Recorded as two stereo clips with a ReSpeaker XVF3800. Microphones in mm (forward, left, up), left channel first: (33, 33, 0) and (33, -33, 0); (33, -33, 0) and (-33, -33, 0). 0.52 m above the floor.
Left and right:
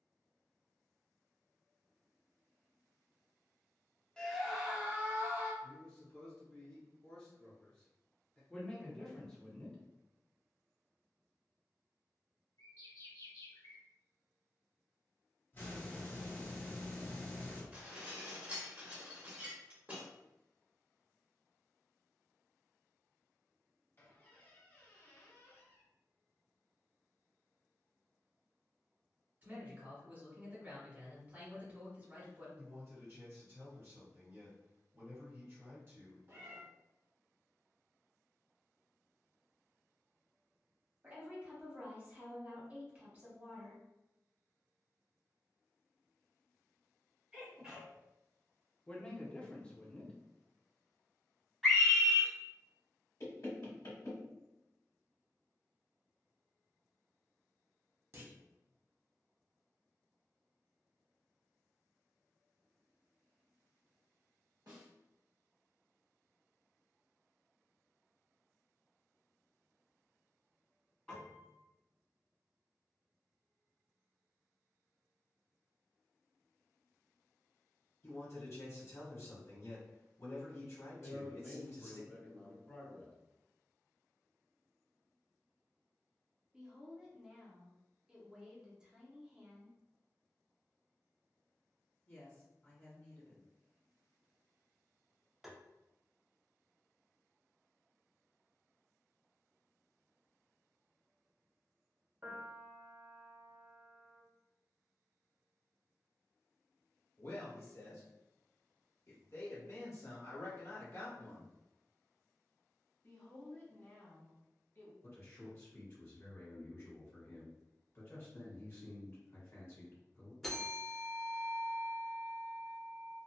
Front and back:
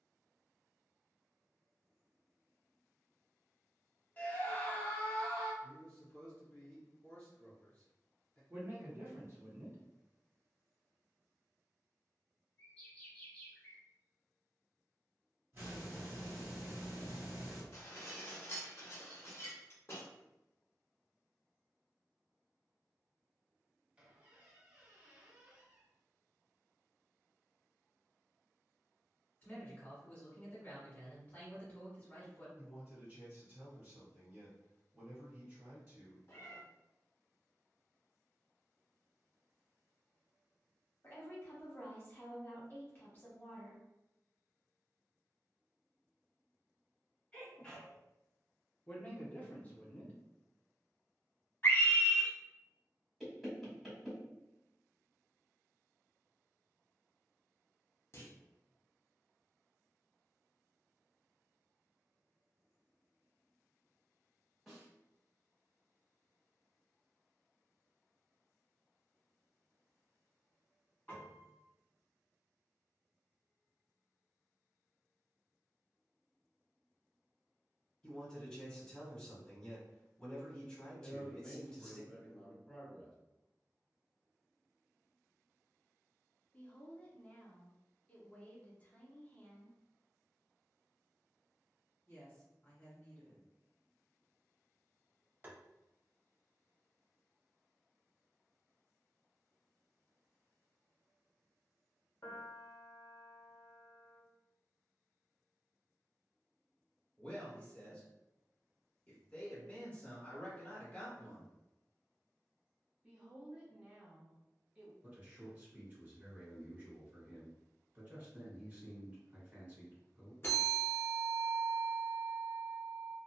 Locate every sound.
4.2 s a scream: 25° left, 0.7 m; by 5.5 s 70° right, 0.9 m
5.6 s a man speaking: 35° left, 0.8 m
8.5 s a man speaking: 165° left, 0.8 m
12.6 s a bird: 70° left, 0.9 m
15.5 s a hiss: 140° left, 1.5 m
17.7 s dishes clattering: 30° right, 0.8 m
24.0 s a squeak: 120° left, 0.6 m
29.4 s a man speaking: 50° right, 1.7 m
32.6 s a man speaking: 115° right, 1.7 m
36.3 s a cat meowing: 40° right, 0.8 m
41.0 s a woman speaking: 40° right, 1.2 m
47.3 s a sneeze: 30° right, 1.1 m
48.9 s a man speaking: 35° left, 0.7 m
51.6 s a scream: 10° left, 1.0 m
53.2 s knocking: 95° left, 1.4 m
58.1 s a clunk: 45° right, 0.7 m
64.7 s a snare drum: 95° right, 1.1 m
71.1 s a piano: 30° left, 1.2 m
78.0 s a man speaking: 75° left, 1.5 m
81.0 s a man speaking: 65° left, 0.8 m
86.5 s a woman speaking: 25° right, 0.6 m
92.1 s a woman speaking: 50° left, 0.8 m
95.4 s tapping: 170° right, 0.6 m
102.2 s a piano: 40° right, 0.7 m
107.2 s a man speaking: 65° left, 1.4 m
113.0 s a woman speaking: 115° left, 0.9 m
115.0 s a man speaking: 120° left, 1.4 m
120.4 s a bell: 5° left, 0.7 m